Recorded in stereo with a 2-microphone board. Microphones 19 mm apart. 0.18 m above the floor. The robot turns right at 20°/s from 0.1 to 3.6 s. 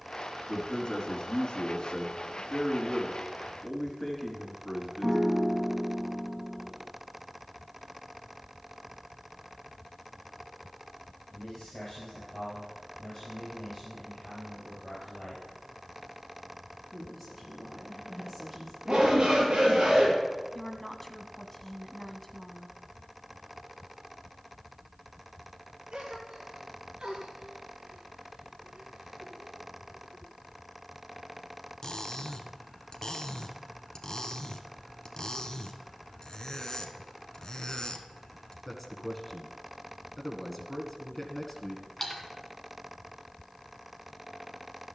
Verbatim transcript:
The princess, as usual, said very little, only thanking him for his visit. In the discussions that followed, much indignation and comment were brought to light. You are such a liar and have such instinct. You are not to report to him at nine tomorrow. That's the question. Otherwise, Briggs will get next week.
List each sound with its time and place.
0.5 s a man speaking: 95° left, 2.5 m; by 5.3 s 160° left, 2.5 m
5.0 s a piano: 35° left (ahead or behind), 4.5 m
11.3 s a man speaking: 30° left (ahead or behind), 4 m
16.9 s a woman speaking: 10° left (ahead or behind), 4 m
18.9 s a shout: 25° right (ahead or behind), 3.5 m
20.6 s a woman speaking: 15° left (ahead or behind), 1.0 m
25.9 s a gasp: 60° right (ahead or behind), 2.5 m
31.8 s cutlery clinking: 30° left (ahead or behind), 1.0 m
38.6 s a man speaking: 5° left (ahead or behind), 1.7 m
42.0 s a splash: 15° left (ahead or behind), 1.8 m